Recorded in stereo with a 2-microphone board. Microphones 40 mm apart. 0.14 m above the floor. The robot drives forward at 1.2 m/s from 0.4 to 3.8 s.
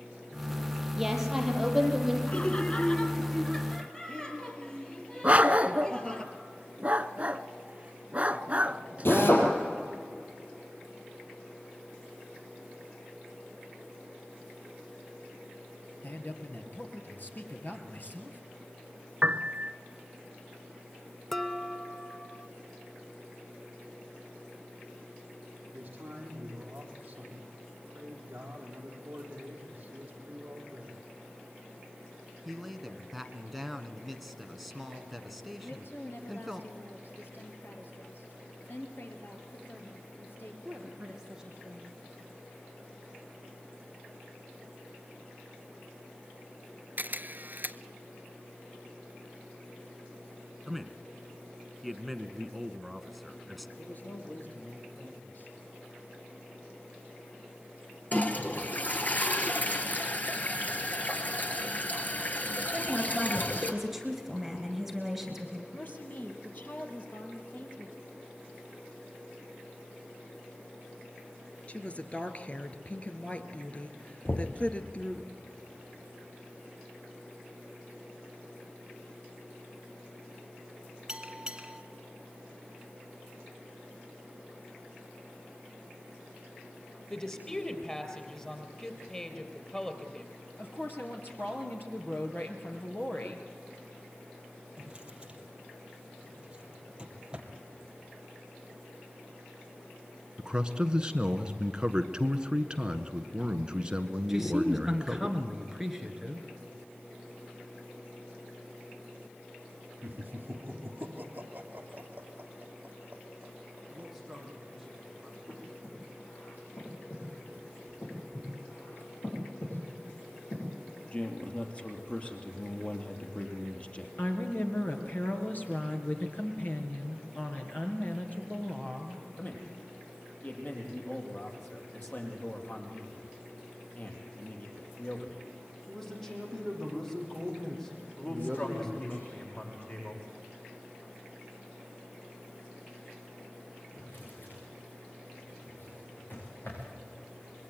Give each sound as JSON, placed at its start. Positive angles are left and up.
{"t": 1.0, "sound": "a woman speaking", "side_deg": -10, "distance_m": 4.5}
{"t": 2.3, "sound": "laughter", "side_deg": 35, "distance_m": 1.3}
{"t": 5.2, "sound": "a dog barking", "side_deg": -35, "distance_m": 0.7}
{"t": 9.1, "sound": "a drill", "side_deg": 65, "distance_m": 4.5}
{"t": 16.0, "sound": "a man speaking", "side_deg": 50, "distance_m": 2.5}
{"t": 19.2, "sound": "a piano", "side_deg": -35, "distance_m": 0.6}
{"t": 21.3, "sound": "dishes clattering", "side_deg": 10, "distance_m": 0.8}
{"t": 25.7, "sound": "a man speaking", "side_deg": -35, "distance_m": 5.5}
{"t": 32.5, "sound": "a man speaking", "side_deg": 0, "distance_m": 1.5}
{"t": 35.6, "sound": "a woman speaking", "side_deg": 60, "distance_m": 3.0}
{"t": 40.6, "sound": "a woman speaking", "side_deg": -15, "distance_m": 5.5}
{"t": 47.0, "sound": "a camera shutter", "side_deg": -55, "distance_m": 0.8}
{"t": 50.7, "sound": "a man speaking", "side_deg": 0, "distance_m": 1.3}
{"t": 53.8, "sound": "a man speaking", "side_deg": 50, "distance_m": 4.0}
{"t": 58.1, "sound": "a toilet flushing", "side_deg": 45, "distance_m": 2.5}
{"t": 62.7, "sound": "a woman speaking", "side_deg": 0, "distance_m": 2.5}
{"t": 65.7, "sound": "a woman speaking", "side_deg": 45, "distance_m": 3.0}
{"t": 71.7, "sound": "a woman speaking", "side_deg": 30, "distance_m": 1.8}
{"t": 74.2, "sound": "knocking", "side_deg": 50, "distance_m": 2.5}
{"t": 81.1, "sound": "a bell", "side_deg": -20, "distance_m": 1.4}
{"t": 87.1, "sound": "a woman speaking", "side_deg": 20, "distance_m": 3.0}
{"t": 90.6, "sound": "a woman speaking", "side_deg": 55, "distance_m": 3.0}
{"t": 94.8, "sound": "a drawer", "side_deg": -25, "distance_m": 2.0}
{"t": 100.4, "sound": "a man speaking", "side_deg": -20, "distance_m": 1.4}
{"t": 104.3, "sound": "a man speaking", "side_deg": -5, "distance_m": 2.0}
{"t": 110.0, "sound": "laughter", "side_deg": -45, "distance_m": 3.0}
{"t": 113.9, "sound": "a man speaking", "side_deg": -5, "distance_m": 6.0}
{"t": 115.5, "sound": "breathing", "side_deg": 65, "distance_m": 7.0}
{"t": 121.1, "sound": "a man speaking", "side_deg": 30, "distance_m": 3.0}
{"t": 124.2, "sound": "a woman speaking", "side_deg": 50, "distance_m": 2.5}
{"t": 129.4, "sound": "a man speaking", "side_deg": 45, "distance_m": 4.5}
{"t": 135.9, "sound": "a man speaking", "side_deg": 10, "distance_m": 6.5}
{"t": 138.2, "sound": "a man speaking", "side_deg": 50, "distance_m": 8.5}
{"t": 143.9, "sound": "a drawer", "side_deg": 55, "distance_m": 7.5}